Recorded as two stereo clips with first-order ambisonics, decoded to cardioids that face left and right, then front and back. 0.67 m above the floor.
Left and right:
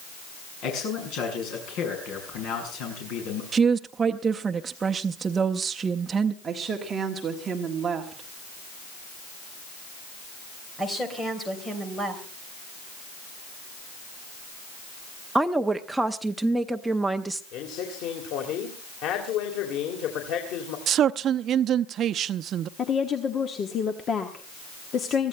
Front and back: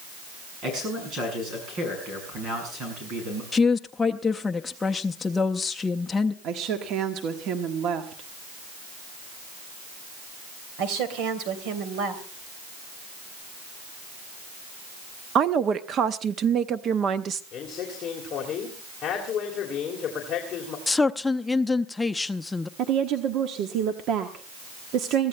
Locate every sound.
0.6 s a man speaking: 125° left, 6.5 m
3.5 s a woman speaking: 60° right, 0.6 m
6.4 s a woman speaking: 150° right, 1.7 m
10.8 s a woman speaking: 170° left, 3 m
15.3 s a woman speaking: 170° right, 0.7 m
17.5 s a man speaking: 65° left, 3 m
20.9 s a man speaking: 75° right, 0.6 m
22.8 s a woman speaking: 150° left, 1.2 m